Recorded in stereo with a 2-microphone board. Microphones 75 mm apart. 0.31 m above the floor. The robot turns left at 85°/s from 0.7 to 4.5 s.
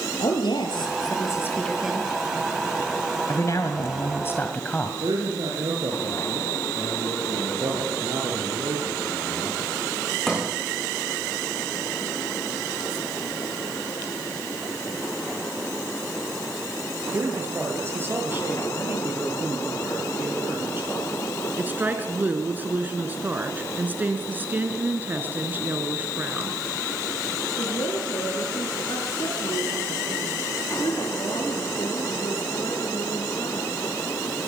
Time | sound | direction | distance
0.2 | a woman speaking | 95° left | 6.5 m
3.3 | a man speaking | 125° left | 2 m
5.0 | a man speaking | 70° right (ahead or behind) | 6.5 m
10.3 | a sliding door | 5° left (ahead or behind) | 7.5 m
17.1 | a man speaking | 30° right (ahead or behind) | 8 m
21.6 | a woman speaking | 25° right (ahead or behind) | 3.5 m
27.6 | a woman speaking | 70° left (ahead or behind) | 5 m